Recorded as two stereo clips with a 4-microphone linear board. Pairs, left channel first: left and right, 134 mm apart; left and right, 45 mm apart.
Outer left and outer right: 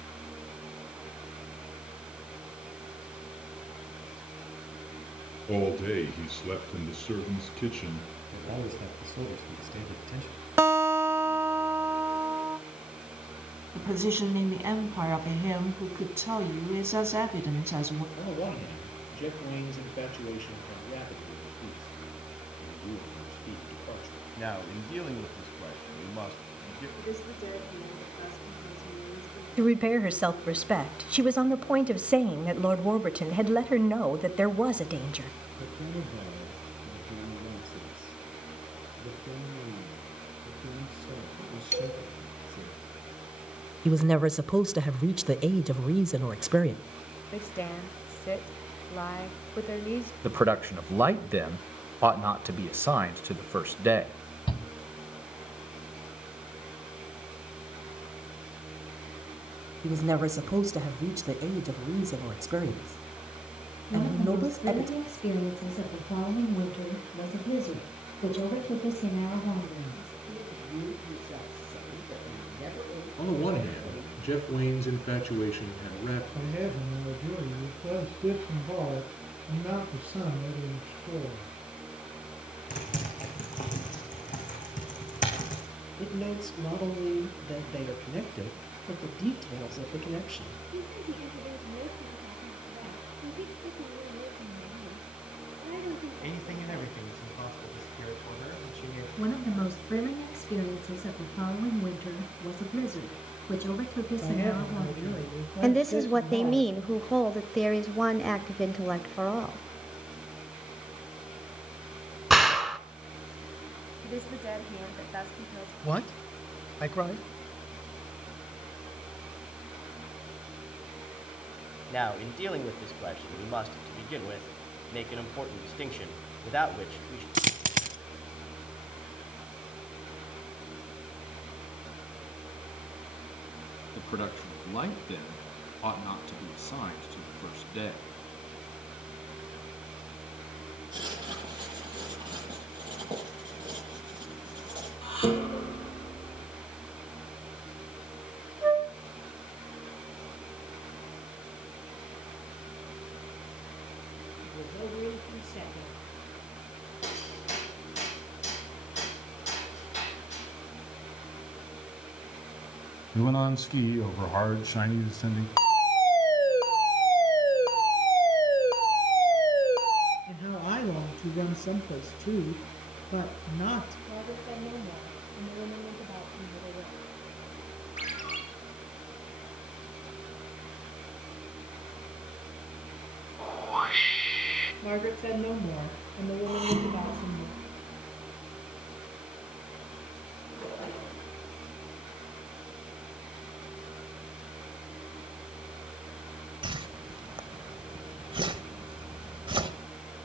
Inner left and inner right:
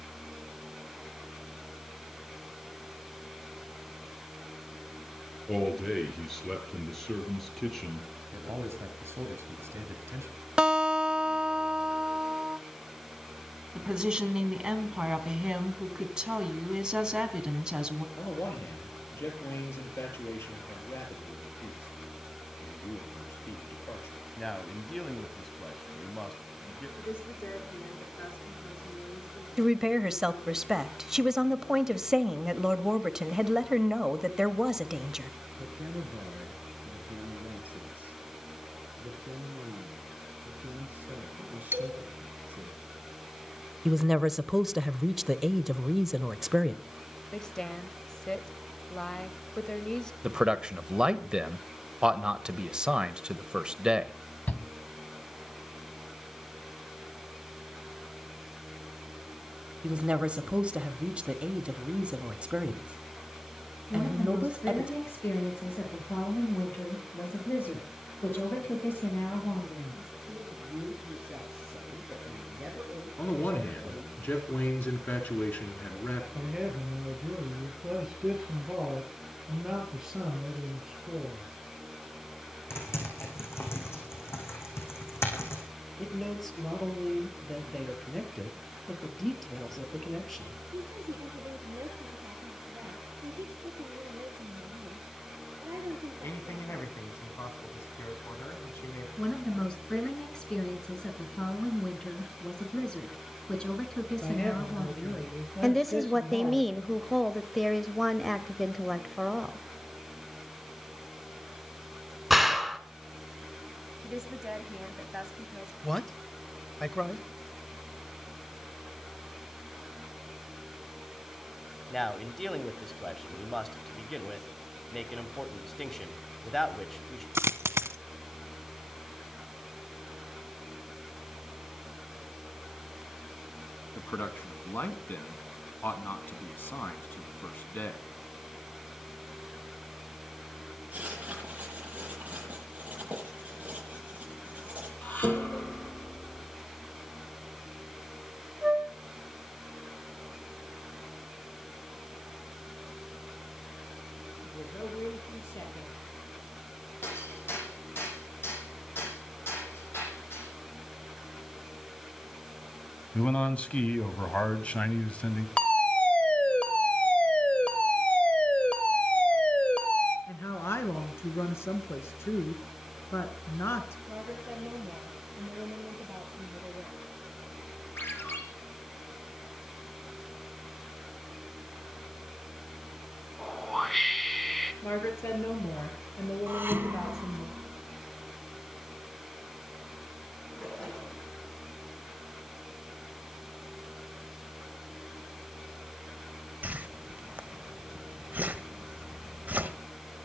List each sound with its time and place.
5.5 s a man speaking: 5° left (ahead or behind), 5.5 m
8.3 s a man speaking: 70° right (ahead or behind), 6 m
10.6 s a guitar: 20° right (ahead or behind), 0.6 m
13.8 s a woman speaking: 20° right (ahead or behind), 3 m
18.1 s a man speaking: 70° left (ahead or behind), 6.5 m
24.4 s a man speaking: 10° left (ahead or behind), 1.8 m
27.0 s a woman speaking: 55° left (ahead or behind), 4 m
29.6 s a woman speaking: 10° right (ahead or behind), 1.3 m
35.6 s a man speaking: 40° right (ahead or behind), 4.5 m
41.7 s a man speaking: 60° right (ahead or behind), 3 m
43.9 s a woman speaking: 5° right (ahead or behind), 0.9 m
47.3 s a woman speaking: 15° left (ahead or behind), 1.4 m
50.2 s a man speaking: 20° right (ahead or behind), 1.0 m
54.5 s a shout: 35° left (ahead or behind), 2 m
59.8 s a woman speaking: 25° right (ahead or behind), 1.4 m
63.9 s a woman speaking: 50° left (ahead or behind), 8.5 m
70.3 s a man speaking: 15° right (ahead or behind), 7 m
73.2 s a man speaking: 50° left (ahead or behind), 3 m
76.3 s a man speaking: 10° right (ahead or behind), 5 m
82.7 s typing on a keyboard: 75° left (ahead or behind), 6 m
86.0 s a man speaking: 5° left (ahead or behind), 6.5 m
90.7 s a woman speaking: 70° right (ahead or behind), 7.5 m
96.2 s a man speaking: 60° left (ahead or behind), 3 m
99.2 s a woman speaking: 20° left (ahead or behind), 4.5 m
104.2 s a man speaking: 15° left (ahead or behind), 5.5 m
105.6 s a woman speaking: centre (ahead or behind), 1.1 m
112.3 s a gunshot: centre (ahead or behind), 1.4 m
114.0 s a woman speaking: 10° right (ahead or behind), 2.5 m
115.8 s a man speaking: 10° left (ahead or behind), 1.1 m
121.9 s a man speaking: 5° left (ahead or behind), 1.7 m
127.3 s a dropped coin: 80° right, 0.8 m
133.9 s a man speaking: 50° left (ahead or behind), 2.5 m
140.9 s writing: 30° right (ahead or behind), 9 m
145.0 s dishes clattering: 45° left (ahead or behind), 5.5 m
148.6 s a flute: 5° right (ahead or behind), 5 m
154.4 s a man speaking: 75° left (ahead or behind), 6.5 m
157.0 s hammering: 60° left (ahead or behind), 9 m
163.1 s a man speaking: 30° left (ahead or behind), 2 m
165.6 s a fire alarm: 30° left (ahead or behind), 1.9 m
170.3 s a woman speaking: 70° left (ahead or behind), 3 m
174.1 s a woman speaking: 30° right (ahead or behind), 9.5 m
178.0 s a ringtone: 65° left (ahead or behind), 5 m
183.4 s a whoosh: 5° left (ahead or behind), 1.2 m
184.8 s a woman speaking: 75° left (ahead or behind), 5.5 m
186.5 s dishes clattering: 50° right (ahead or behind), 1.8 m
190.5 s a splash: 15° left (ahead or behind), 9 m
196.6 s a whoosh: 40° right (ahead or behind), 1.4 m